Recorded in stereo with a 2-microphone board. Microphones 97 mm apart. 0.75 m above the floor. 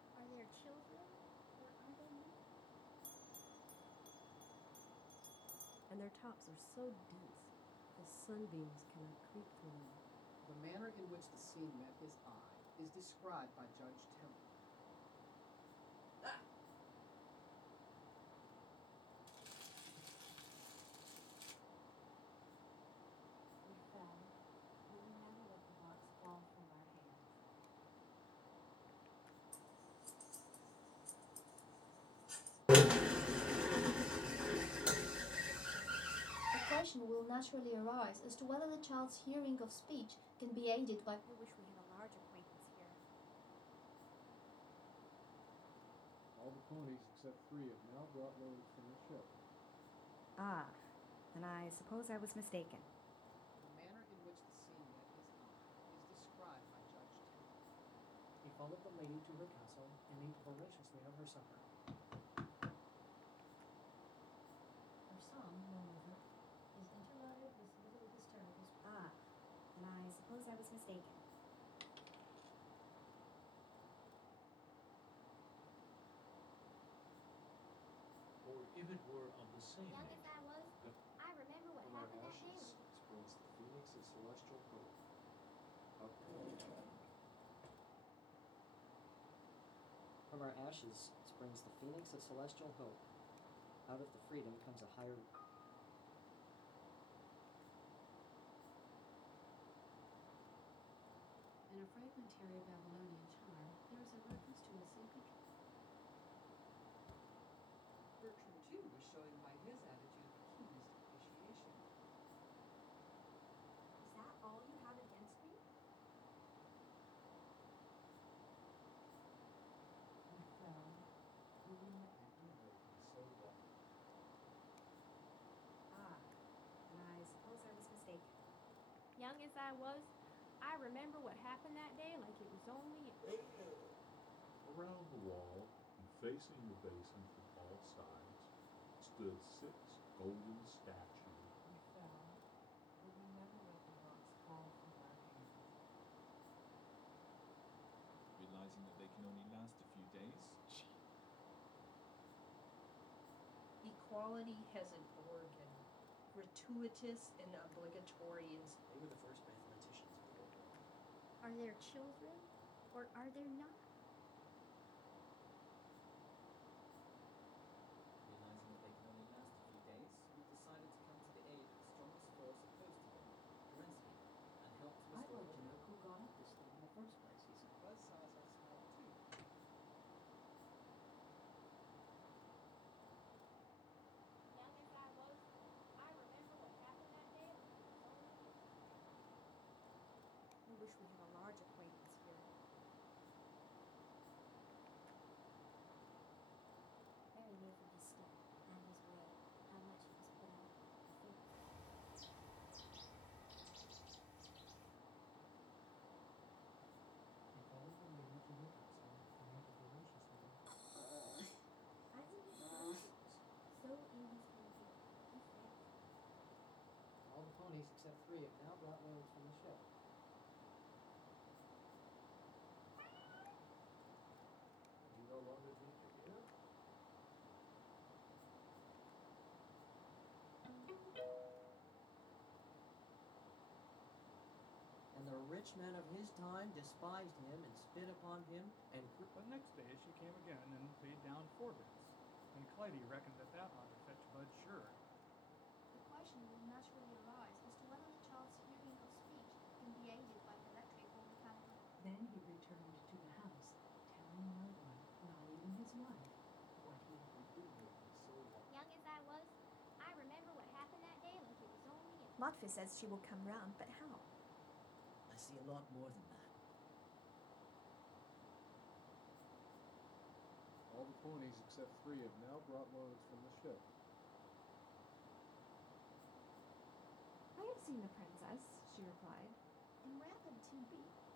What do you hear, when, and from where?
0.1 s a woman speaking: 40° left (ahead or behind), 0.9 m; by 2.5 s 70° right (ahead or behind), 1.6 m
3.0 s a bell: 50° left (ahead or behind), 0.9 m
5.9 s a woman speaking: 25° left (ahead or behind), 0.6 m
10.4 s a man speaking: 30° right (ahead or behind), 1.2 m
16.2 s a shout: 25° right (ahead or behind), 2.5 m
19.3 s crumpling: 60° right (ahead or behind), 1.5 m
23.6 s a woman speaking: 75° right (ahead or behind), 2.5 m
29.5 s scissors: 5° right (ahead or behind), 2 m
32.7 s a drill: 10° right (ahead or behind), 0.9 m
36.5 s a woman speaking: 55° left (ahead or behind), 1.6 m
41.3 s a woman speaking: 20° right (ahead or behind), 0.7 m
46.4 s a man speaking: 60° right (ahead or behind), 0.9 m
50.4 s a woman speaking: 15° left (ahead or behind), 0.7 m
53.6 s a man speaking: 10° right (ahead or behind), 1.1 m
58.4 s a man speaking: 35° right (ahead or behind), 1.8 m
61.9 s knocking: 5° right (ahead or behind), 1.8 m
65.1 s a woman speaking: 50° right (ahead or behind), 3 m
68.8 s a woman speaking: 60° right (ahead or behind), 2.5 m
71.8 s a dropped coin: 75° right (ahead or behind), 0.7 m
78.5 s a man speaking: 70° right (ahead or behind), 3 m
79.9 s a woman speaking: 35° right (ahead or behind), 1.2 m
81.8 s a man speaking: 35° right (ahead or behind), 1.6 m
86.2 s a drawer: 25° right (ahead or behind), 3.5 m
90.3 s a man speaking: 65° left (ahead or behind), 1.0 m
95.3 s a piano: 50° right (ahead or behind), 2.5 m
101.7 s a woman speaking: 15° right (ahead or behind), 2 m
104.3 s a thud: 60° left (ahead or behind), 0.5 m
108.2 s a woman speaking: 10° right (ahead or behind), 2 m
114.0 s a woman speaking: 5° right (ahead or behind), 2.5 m
120.3 s a woman speaking: 75° right (ahead or behind), 3 m
122.2 s a man speaking: 20° right (ahead or behind), 3 m
125.9 s a woman speaking: 5° left (ahead or behind), 2 m
129.2 s a woman speaking: 15° left (ahead or behind), 0.7 m
133.2 s a blender: 20° right (ahead or behind), 1.6 m
134.7 s a man speaking: 40° left (ahead or behind), 1.1 m
141.6 s a woman speaking: 75° right (ahead or behind), 2.5 m
148.4 s a man speaking: centre (ahead or behind), 1.1 m
150.7 s whispering: 10° left (ahead or behind), 0.6 m
153.8 s a woman speaking: 5° right (ahead or behind), 1.5 m
158.8 s a man speaking: 35° right (ahead or behind), 2.5 m
161.4 s a woman speaking: 5° right (ahead or behind), 0.8 m
168.2 s a man speaking: 25° right (ahead or behind), 2 m
175.1 s a woman speaking: 35° right (ahead or behind), 1.3 m
177.8 s a woman speaking: 30° right (ahead or behind), 1.5 m
179.3 s snoring: 25° right (ahead or behind), 2.5 m
184.5 s a woman speaking: 80° right, 3.5 m
190.7 s a woman speaking: 40° right (ahead or behind), 0.7 m
197.3 s a woman speaking: 50° right (ahead or behind), 1.8 m
201.4 s a bird: 15° right (ahead or behind), 3 m
207.5 s a man speaking: 30° left (ahead or behind), 2 m
210.7 s breathing: 60° left (ahead or behind), 0.9 m
212.1 s a woman speaking: 55° right (ahead or behind), 1.7 m
217.3 s a man speaking: 65° left (ahead or behind), 1.4 m
222.9 s a cat meowing: 85° right, 3.5 m
225.0 s a man speaking: 60° right (ahead or behind), 2.5 m
230.6 s a ringtone: 75° right (ahead or behind), 3 m
235.2 s a man speaking: 40° left (ahead or behind), 1.2 m
239.3 s a man speaking: 25° right (ahead or behind), 0.8 m
245.9 s a woman speaking: 15° right (ahead or behind), 2 m
252.0 s a woman speaking: 15° right (ahead or behind), 2 m
257.3 s a man speaking: 35° right (ahead or behind), 1.6 m
258.7 s a woman speaking: 10° right (ahead or behind), 0.8 m
262.4 s a woman speaking: 25° right (ahead or behind), 0.7 m
265.3 s a man speaking: 5° right (ahead or behind), 0.9 m
270.9 s a man speaking: 40° left (ahead or behind), 0.8 m
277.6 s a woman speaking: 30° right (ahead or behind), 0.6 m
280.0 s a woman speaking: 35° right (ahead or behind), 1.5 m